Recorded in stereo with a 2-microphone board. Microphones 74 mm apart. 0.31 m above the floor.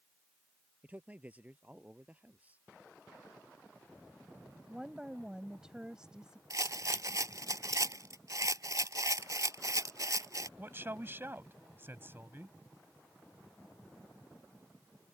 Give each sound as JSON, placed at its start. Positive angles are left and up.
{"t": 0.8, "sound": "a man speaking", "side_deg": -20}
{"t": 4.7, "sound": "a woman speaking", "side_deg": -10}
{"t": 6.5, "sound": "a rattle", "side_deg": -50}
{"t": 10.6, "sound": "a man speaking", "side_deg": -30}